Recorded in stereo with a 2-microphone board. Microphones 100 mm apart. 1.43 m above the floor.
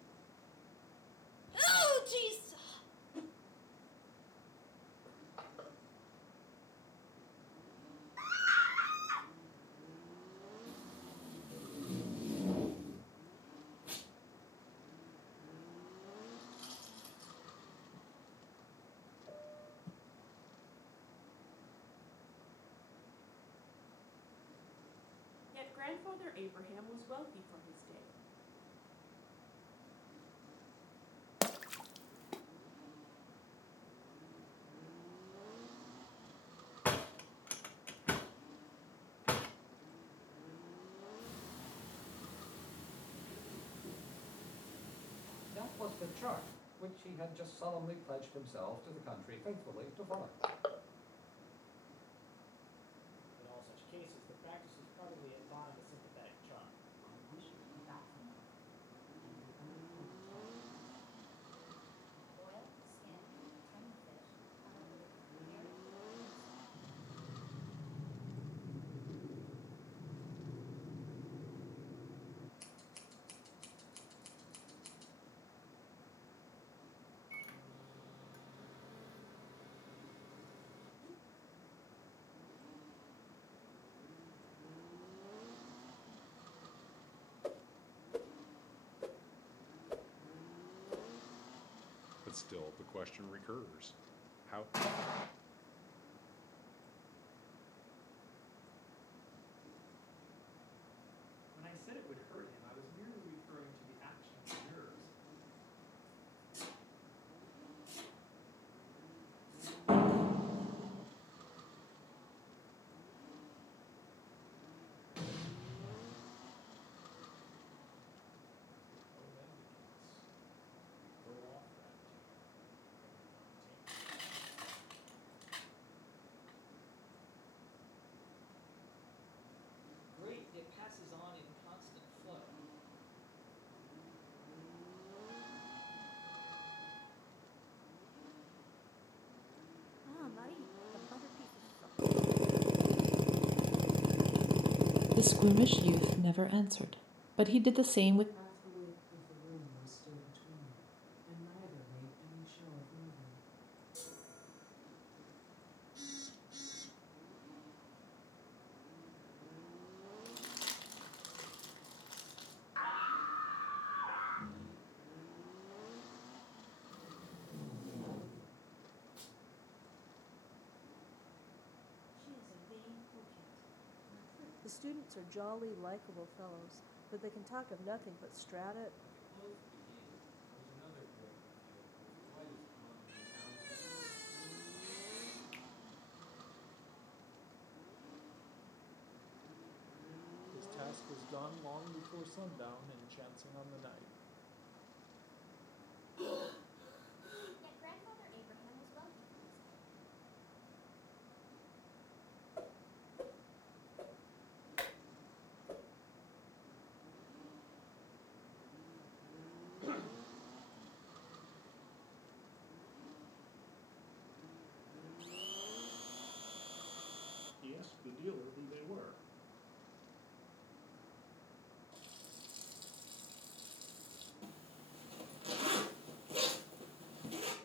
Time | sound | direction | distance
1.5 | a shout | 55° left (ahead or behind) | 0.6 m
3.1 | a whoosh | 10° left (ahead or behind) | 0.8 m
5.0 | crushing | 20° left (ahead or behind) | 5.5 m
8.2 | a scream | 25° right (ahead or behind) | 0.7 m
10.7 | tape being pulled | 15° right (ahead or behind) | 1.9 m
16.4 | a pop | 15° left (ahead or behind) | 6 m
17.9 | a whoosh | 85° left | 0.6 m
19.3 | a piano | 10° left (ahead or behind) | 0.6 m
25.5 | a woman speaking | 20° right (ahead or behind) | 2 m
31.4 | a splash | centre (ahead or behind) | 0.6 m
36.9 | a door slam | 15° left (ahead or behind) | 0.9 m
41.2 | ticking | 10° left (ahead or behind) | 5 m
45.5 | a man speaking | 10° right (ahead or behind) | 3 m
50.1 | crushing | 45° left (ahead or behind) | 0.8 m
53.4 | a man speaking | 70° left (ahead or behind) | 1.7 m
57.0 | a woman speaking | 5° left (ahead or behind) | 6 m
62.4 | a woman speaking | 25° left (ahead or behind) | 5 m
66.7 | breathing | 40° left (ahead or behind) | 0.6 m
72.6 | scissors | 5° right (ahead or behind) | 2.5 m
77.3 | a microwave | 35° right (ahead or behind) | 1.6 m
81.0 | a whoosh | 5° right (ahead or behind) | 5.5 m
87.4 | a whoosh | centre (ahead or behind) | 0.6 m
92.3 | a man speaking | 10° left (ahead or behind) | 0.7 m
94.7 | an explosion | 30° left (ahead or behind) | 1.2 m
101.5 | a man speaking | 15° right (ahead or behind) | 3.5 m
104.5 | chopping | 25° left (ahead or behind) | 5.5 m
109.9 | a door slam | 70° right (ahead or behind) | 1.2 m
115.2 | an explosion | 10° right (ahead or behind) | 2.5 m
119.1 | a man speaking | 5° right (ahead or behind) | 5 m
123.9 | crushing | 5° right (ahead or behind) | 6.5 m
130.1 | a man speaking | 65° right (ahead or behind) | 2.5 m
135.3 | a trumpet | 40° right (ahead or behind) | 0.9 m
140.1 | a woman speaking | 10° left (ahead or behind) | 0.7 m
142.0 | a drill | 50° right (ahead or behind) | 0.7 m
145.2 | a woman speaking | 60° right (ahead or behind) | 0.6 m
148.3 | a woman speaking | 30° right (ahead or behind) | 3.5 m
153.9 | a chime | 30° left (ahead or behind) | 5 m
155.9 | a phone buzzing | 40° right (ahead or behind) | 1.0 m
160.2 | crumpling | 45° left (ahead or behind) | 1.5 m
162.8 | a scream | 50° left (ahead or behind) | 3 m
166.9 | tape being pulled | 10° right (ahead or behind) | 2.5 m
172.1 | a woman speaking | 25° right (ahead or behind) | 2.5 m
174.6 | a woman speaking | 30° right (ahead or behind) | 0.6 m
179.0 | a man speaking | 20° right (ahead or behind) | 4 m
183.1 | a squeak | 20° right (ahead or behind) | 1.5 m
185.5 | a finger snap | 10° left (ahead or behind) | 1.1 m
190.5 | a man speaking | 45° right (ahead or behind) | 1.0 m
196.2 | breathing | 20° left (ahead or behind) | 6 m
197.6 | a woman speaking | 30° left (ahead or behind) | 2 m
202.6 | a whoosh | 20° left (ahead or behind) | 1.8 m
204.8 | a clap | 20° right (ahead or behind) | 2.5 m
209.8 | a cough | 50° right (ahead or behind) | 1.4 m
215.2 | a blender | 60° right (ahead or behind) | 0.6 m
217.6 | a man speaking | 75° right (ahead or behind) | 1.8 m
221.9 | a running tap | 55° right (ahead or behind) | 0.7 m
224.4 | a zipper | 65° right (ahead or behind) | 1.3 m